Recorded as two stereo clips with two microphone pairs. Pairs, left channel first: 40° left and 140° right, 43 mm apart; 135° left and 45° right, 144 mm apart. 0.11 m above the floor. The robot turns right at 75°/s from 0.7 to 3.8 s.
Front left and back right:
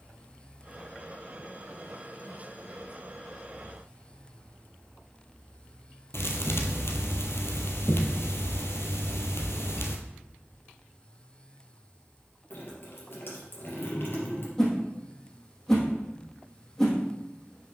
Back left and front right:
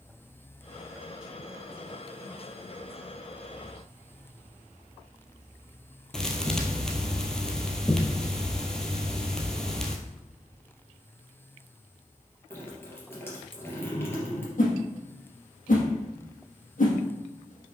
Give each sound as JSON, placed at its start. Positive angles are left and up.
{"t": 6.1, "sound": "a thud", "azimuth_deg": 45, "distance_m": 1.1}
{"t": 12.5, "sound": "dripping", "azimuth_deg": 60, "distance_m": 3.0}
{"t": 14.6, "sound": "a whoosh", "azimuth_deg": 115, "distance_m": 2.5}